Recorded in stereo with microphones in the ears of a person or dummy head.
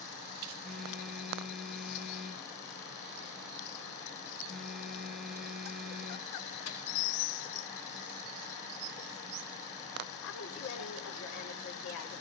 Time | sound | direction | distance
0.6 | a phone buzzing | 5° left (ahead or behind) | 2.5 m
6.7 | a microwave | 80° left | 3.5 m
10.2 | a woman speaking | 65° left (ahead or behind) | 6 m